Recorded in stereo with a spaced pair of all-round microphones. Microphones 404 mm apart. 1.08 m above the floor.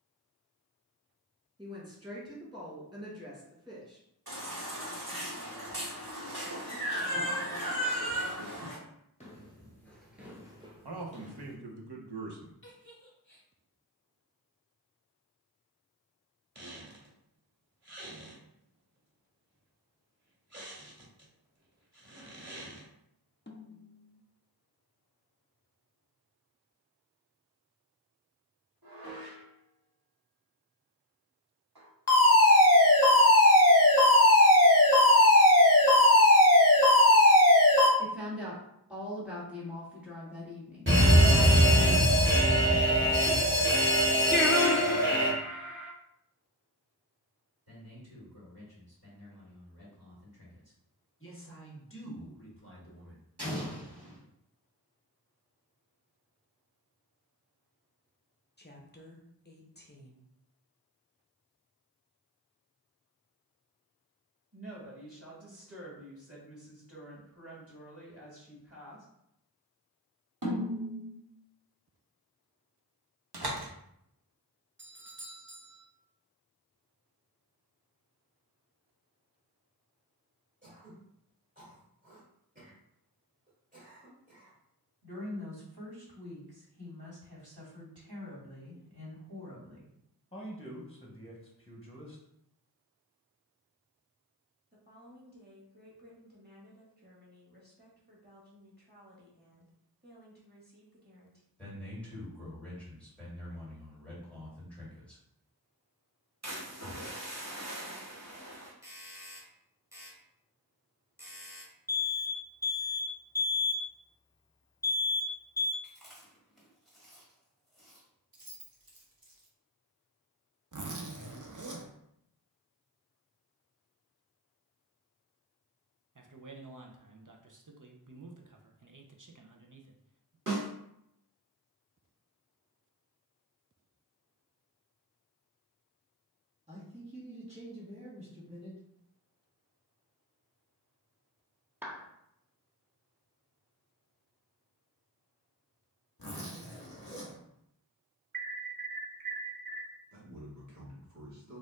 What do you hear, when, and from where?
1.6 s a woman speaking: 10° right (ahead or behind), 1.6 m
4.3 s a baby crying: 65° right (ahead or behind), 1.3 m
9.2 s footsteps: 20° left (ahead or behind), 1.1 m; by 11.6 s 20° right (ahead or behind), 1.6 m
10.8 s a man speaking: 80° right, 0.8 m
12.6 s a giggle: 30° left (ahead or behind), 1.0 m
16.6 s a squeak: 40° right (ahead or behind), 2 m
23.5 s a snare drum: 30° left (ahead or behind), 0.5 m
28.8 s dishes clattering: 65° right (ahead or behind), 1.4 m
32.1 s a fire alarm: 40° left (ahead or behind), 1.2 m
38.0 s a woman speaking: 5° right (ahead or behind), 1.7 m
40.9 s a fire alarm: 30° right (ahead or behind), 1.6 m
44.3 s singing: 5° right (ahead or behind), 0.6 m
47.7 s a man speaking: 65° right (ahead or behind), 2 m
51.2 s a man speaking: 30° left (ahead or behind), 1.4 m
53.4 s an explosion: 70° right (ahead or behind), 1.9 m
58.6 s a woman speaking: 25° left (ahead or behind), 0.8 m
64.5 s a woman speaking: 35° right (ahead or behind), 2 m
70.4 s a snare drum: 55° right (ahead or behind), 1.4 m
73.3 s a door slam: 70° right (ahead or behind), 0.9 m
74.8 s a doorbell: 30° right (ahead or behind), 0.6 m
80.6 s throat clearing: 20° right (ahead or behind), 1.5 m
85.0 s a woman speaking: 65° right (ahead or behind), 2.5 m
90.3 s a man speaking: 15° left (ahead or behind), 0.8 m
94.7 s a woman speaking: 25° right (ahead or behind), 1.6 m
101.6 s a man speaking: 5° left (ahead or behind), 2 m
106.4 s a splash: 40° right (ahead or behind), 1.1 m
108.8 s a doorbell: 5° right (ahead or behind), 1.2 m
111.9 s an alarm: 10° left (ahead or behind), 0.8 m
115.8 s chewing: centre (ahead or behind), 1.6 m
118.3 s keys jangling: 60° right (ahead or behind), 1.0 m
120.7 s a zipper: 50° right (ahead or behind), 0.7 m
126.2 s a man speaking: 50° right (ahead or behind), 0.6 m
130.5 s a snare drum: 50° right (ahead or behind), 1.7 m
136.7 s a man speaking: 15° right (ahead or behind), 1.8 m
141.8 s a clap: 5° right (ahead or behind), 0.6 m
146.2 s a zipper: 60° left (ahead or behind), 1.6 m
148.3 s an alarm: 60° right (ahead or behind), 0.6 m
150.1 s a man speaking: 45° right (ahead or behind), 1.6 m